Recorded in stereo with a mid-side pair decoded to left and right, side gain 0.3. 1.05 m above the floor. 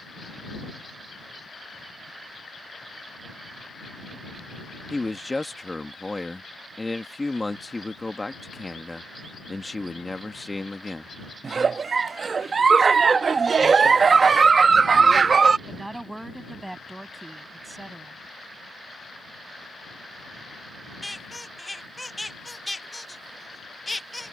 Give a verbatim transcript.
He was just her employer, and in a few months he would go back to Canada, and she would never see him again. But not a word of the backdoor key, et cetera.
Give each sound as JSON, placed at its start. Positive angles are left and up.
{"t": 4.9, "sound": "a man speaking", "azimuth_deg": 15}
{"t": 11.4, "sound": "a giggle", "azimuth_deg": -60}
{"t": 15.7, "sound": "a woman speaking", "azimuth_deg": -25}
{"t": 21.0, "sound": "a squeak", "azimuth_deg": 10}